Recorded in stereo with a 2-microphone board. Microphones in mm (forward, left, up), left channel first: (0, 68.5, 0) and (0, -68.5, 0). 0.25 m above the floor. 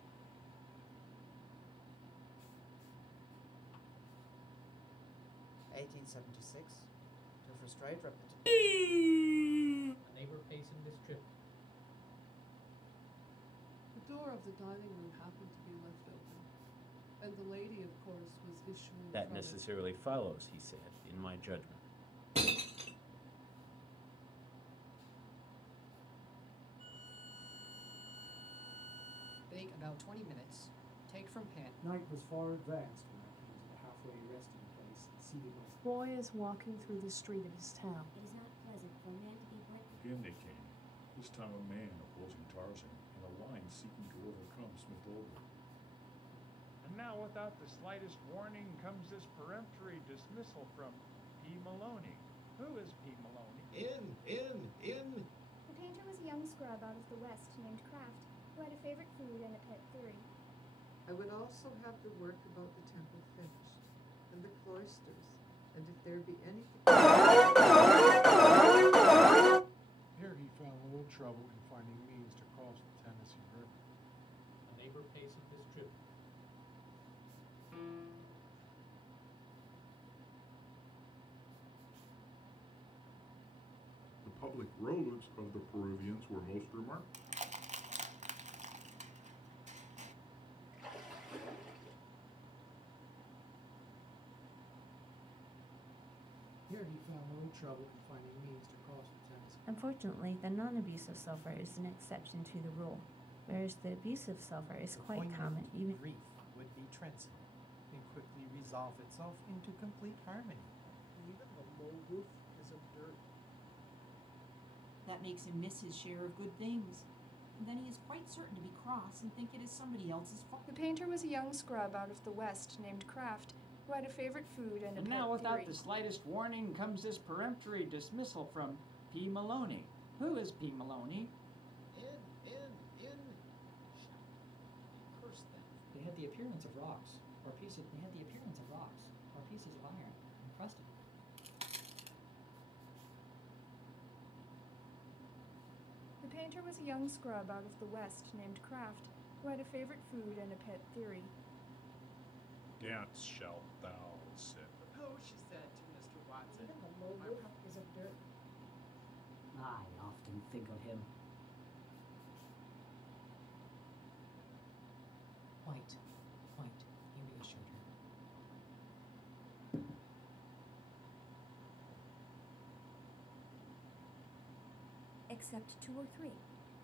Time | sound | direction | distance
5.7 | a man speaking | 30° left (ahead or behind) | 1.2 m
8.5 | singing | 10° left (ahead or behind) | 1.5 m
10.1 | a man speaking | 30° left (ahead or behind) | 3 m
13.9 | a woman speaking | 20° right (ahead or behind) | 2.0 m
19.1 | a man speaking | 20° right (ahead or behind) | 0.9 m
22.4 | breaking glass | 50° right (ahead or behind) | 1.6 m
26.8 | a violin | 50° right (ahead or behind) | 2.5 m
29.5 | a man speaking | 5° left (ahead or behind) | 1.6 m
31.8 | a man speaking | 15° right (ahead or behind) | 4.5 m
35.8 | a woman speaking | 20° right (ahead or behind) | 1.1 m
38.1 | a woman speaking | 50° right (ahead or behind) | 2.0 m
39.9 | a man speaking | centre (ahead or behind) | 3.5 m
46.8 | a man speaking | 5° right (ahead or behind) | 0.9 m
53.7 | a man speaking | 60° right (ahead or behind) | 3 m
55.7 | a woman speaking | 20° right (ahead or behind) | 1.2 m
61.1 | a woman speaking | 25° left (ahead or behind) | 2.5 m
66.9 | an alarm | centre (ahead or behind) | 0.9 m
70.2 | a man speaking | 10° right (ahead or behind) | 1.3 m
74.7 | a man speaking | 25° left (ahead or behind) | 3 m
77.7 | a piano | 5° right (ahead or behind) | 3 m
84.2 | a man speaking | 15° left (ahead or behind) | 2.5 m
87.1 | crushing | 60° right (ahead or behind) | 0.9 m
90.7 | a splash | 5° right (ahead or behind) | 5 m
96.7 | a man speaking | 30° right (ahead or behind) | 3 m
99.7 | a woman speaking | 15° right (ahead or behind) | 1.0 m
104.9 | a man speaking | 15° right (ahead or behind) | 1.7 m
111.2 | a woman speaking | 20° left (ahead or behind) | 1.0 m
115.1 | a woman speaking | 40° right (ahead or behind) | 2.5 m
120.7 | a woman speaking | 5° right (ahead or behind) | 1.2 m
125.0 | a man speaking | 40° right (ahead or behind) | 1.9 m
131.9 | a man speaking | 35° right (ahead or behind) | 1.8 m
135.9 | a man speaking | 60° right (ahead or behind) | 3 m
137.9 | a man speaking | 55° right (ahead or behind) | 2.5 m
141.0 | a crack | 50° right (ahead or behind) | 1.8 m
146.2 | a woman speaking | 15° right (ahead or behind) | 1.2 m
152.8 | a man speaking | 5° left (ahead or behind) | 1.0 m
154.8 | a woman speaking | 5° left (ahead or behind) | 3 m
156.5 | a woman speaking | 25° left (ahead or behind) | 1.6 m
159.5 | a man speaking | 5° left (ahead or behind) | 2.5 m
165.7 | a woman speaking | 30° left (ahead or behind) | 2 m
169.7 | a thud | centre (ahead or behind) | 1.2 m
175.3 | a woman speaking | 15° left (ahead or behind) | 1.3 m